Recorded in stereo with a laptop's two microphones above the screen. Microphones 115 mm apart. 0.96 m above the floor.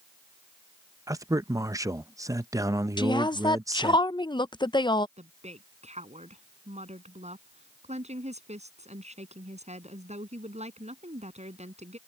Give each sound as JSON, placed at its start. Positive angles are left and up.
{"t": 1.1, "sound": "a man speaking", "side_deg": -30}
{"t": 3.0, "sound": "a woman speaking", "side_deg": 40}
{"t": 5.2, "sound": "a woman speaking", "side_deg": -70}